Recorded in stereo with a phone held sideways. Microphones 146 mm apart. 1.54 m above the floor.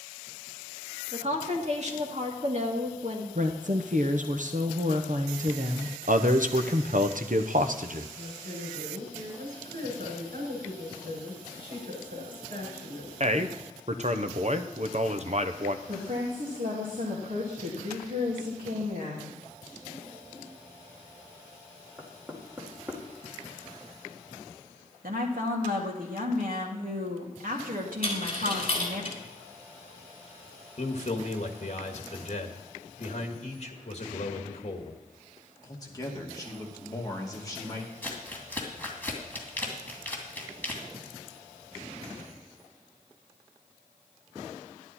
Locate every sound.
1.1 s a woman speaking: 50° right (ahead or behind), 2 m
3.4 s a woman speaking: 60° right (ahead or behind), 0.8 m
6.1 s a man speaking: 65° right (ahead or behind), 0.8 m
8.2 s a woman speaking: 75° right (ahead or behind), 7 m
13.2 s a man speaking: 50° right (ahead or behind), 0.8 m
15.9 s a woman speaking: 75° right (ahead or behind), 2.5 m
22.0 s knocking: 10° right (ahead or behind), 2 m
25.0 s a woman speaking: 75° right (ahead or behind), 2.5 m
28.0 s a dropped coin: 40° left (ahead or behind), 3.5 m
30.8 s a man speaking: 50° left (ahead or behind), 1.7 m
35.6 s a man speaking: 25° left (ahead or behind), 2.5 m
38.0 s crumpling: 15° left (ahead or behind), 2.5 m